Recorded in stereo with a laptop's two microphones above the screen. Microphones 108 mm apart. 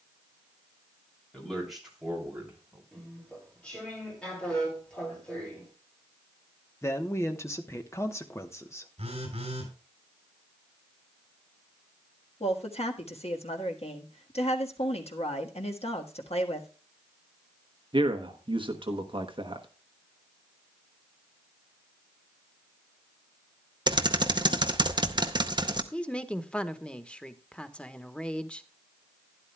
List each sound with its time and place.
1.3 s a man speaking: 5° left (ahead or behind), 3 m; by 2.8 s 20° right (ahead or behind), 3.5 m
2.9 s chewing: 10° left (ahead or behind), 2.5 m
6.8 s a man speaking: 25° left (ahead or behind), 0.9 m
9.0 s a phone buzzing: 75° right (ahead or behind), 3.5 m
12.4 s a woman speaking: 70° left (ahead or behind), 1.4 m
17.9 s a man speaking: 50° right (ahead or behind), 1.1 m
23.9 s typing on a keyboard: 45° right (ahead or behind), 0.7 m
25.9 s a woman speaking: 10° left (ahead or behind), 1.0 m